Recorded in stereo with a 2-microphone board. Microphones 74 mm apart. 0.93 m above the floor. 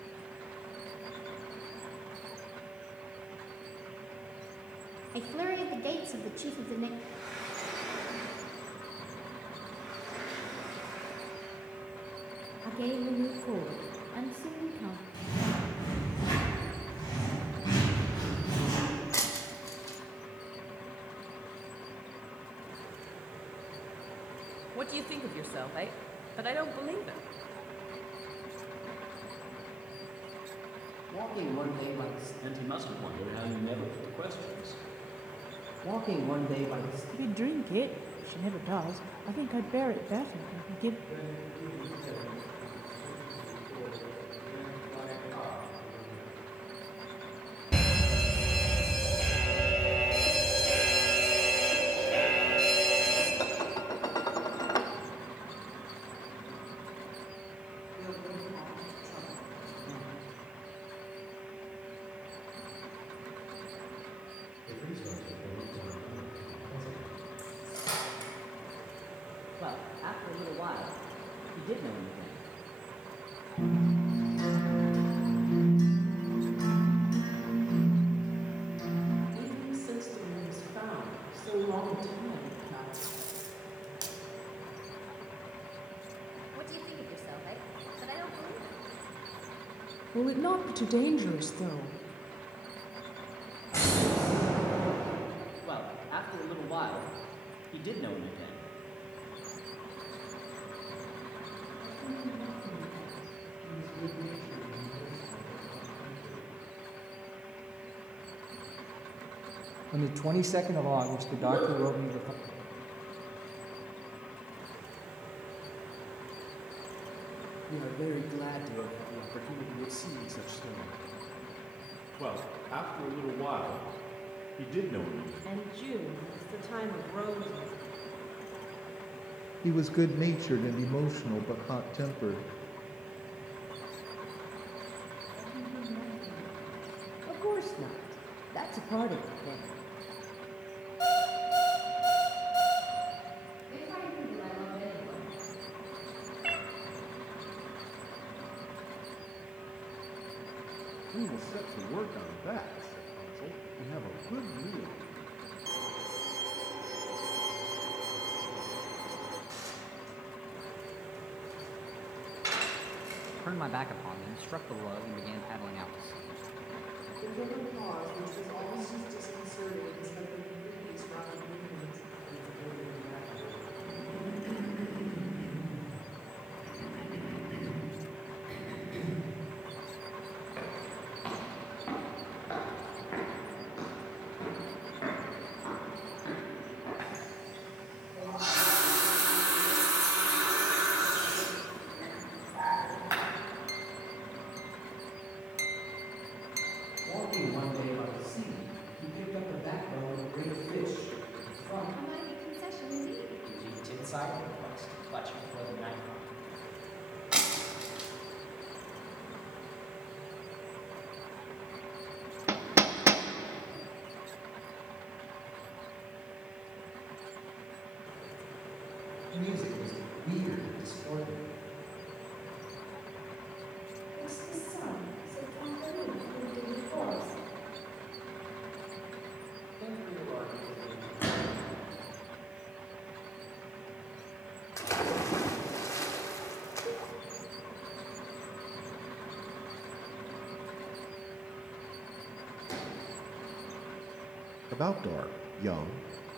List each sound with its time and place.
5.1 s a woman speaking: 35° right (ahead or behind), 1.1 m
7.0 s a sliding door: 5° right (ahead or behind), 5.5 m
12.7 s a woman speaking: 25° right (ahead or behind), 0.8 m
15.1 s a zipper: 75° left (ahead or behind), 5.5 m
19.1 s breaking glass: 45° left (ahead or behind), 1.1 m
24.8 s a woman speaking: 25° right (ahead or behind), 0.5 m
31.1 s a man speaking: 65° left (ahead or behind), 1.9 m
32.4 s a man speaking: 55° right (ahead or behind), 1.8 m
35.8 s a man speaking: 30° right (ahead or behind), 1.1 m
37.1 s a woman speaking: 40° right (ahead or behind), 0.5 m
41.1 s a man speaking: 45° left (ahead or behind), 3.5 m
47.7 s a fire alarm: 5° left (ahead or behind), 3 m
53.4 s dishes clattering: 55° left (ahead or behind), 0.7 m
58.0 s a man speaking: 40° right (ahead or behind), 2.5 m
64.7 s a man speaking: 70° left (ahead or behind), 3.5 m
67.4 s cutlery clinking: 85° left, 3.5 m
69.6 s a man speaking: 60° right (ahead or behind), 1.0 m
73.6 s a guitar: 70° left (ahead or behind), 3.5 m
79.3 s a woman speaking: 60° right (ahead or behind), 2.0 m
82.9 s tape being pulled: 65° right (ahead or behind), 1.4 m
86.5 s a woman speaking: 40° right (ahead or behind), 0.8 m
90.1 s a woman speaking: 65° left (ahead or behind), 0.7 m
93.7 s an explosion: 40° left (ahead or behind), 4.5 m
95.7 s a man speaking: 80° left, 1.3 m
101.8 s a woman speaking: 40° left (ahead or behind), 5.5 m
103.6 s a man speaking: 45° left (ahead or behind), 5.5 m
109.9 s a man speaking: 50° right (ahead or behind), 0.7 m
111.3 s a giggle: 45° right (ahead or behind), 4.5 m
117.7 s a man speaking: 60° left (ahead or behind), 0.8 m
122.2 s a man speaking: centre (ahead or behind), 1.2 m
125.5 s a woman speaking: 5° left (ahead or behind), 1.4 m
129.6 s a man speaking: 45° left (ahead or behind), 0.5 m
135.3 s a woman speaking: 50° right (ahead or behind), 3 m
137.3 s a woman speaking: 50° left (ahead or behind), 0.6 m
141.0 s an alarm clock: 55° left (ahead or behind), 2 m
143.7 s a woman speaking: 30° right (ahead or behind), 5 m
146.4 s a cat meowing: 15° right (ahead or behind), 0.9 m
151.1 s a man speaking: 45° left (ahead or behind), 0.7 m
155.7 s a violin: 55° right (ahead or behind), 0.9 m
159.5 s dishes clattering: 50° right (ahead or behind), 1.8 m
163.4 s a man speaking: 20° right (ahead or behind), 0.5 m
167.2 s a woman speaking: 70° left (ahead or behind), 3 m
172.3 s a man speaking: 30° left (ahead or behind), 2.5 m
173.8 s a cough: 5° left (ahead or behind), 4.5 m
180.6 s footsteps: centre (ahead or behind), 4 m; by 186.9 s 75° left (ahead or behind), 8.5 m
187.0 s a running tap: 45° right (ahead or behind), 4 m
193.7 s a clink: 45° right (ahead or behind), 0.7 m
197.1 s a man speaking: 60° left (ahead or behind), 4.5 m
201.9 s a woman speaking: 45° right (ahead or behind), 1.8 m
203.4 s a man speaking: 5° left (ahead or behind), 2.5 m
207.3 s breaking glass: 15° right (ahead or behind), 1.7 m
212.5 s hammering: 35° right (ahead or behind), 0.5 m
219.3 s a woman speaking: 80° right, 3.5 m
224.2 s a woman speaking: 80° left, 4.5 m
229.8 s a man speaking: 60° right (ahead or behind), 3 m
231.2 s a gunshot: 30° left (ahead or behind), 4.5 m
234.8 s a splash: 45° left (ahead or behind), 0.9 m
236.8 s a cowbell: 45° right (ahead or behind), 1.3 m
242.7 s a gunshot: 55° left (ahead or behind), 3 m
244.7 s a man speaking: 50° right (ahead or behind), 0.6 m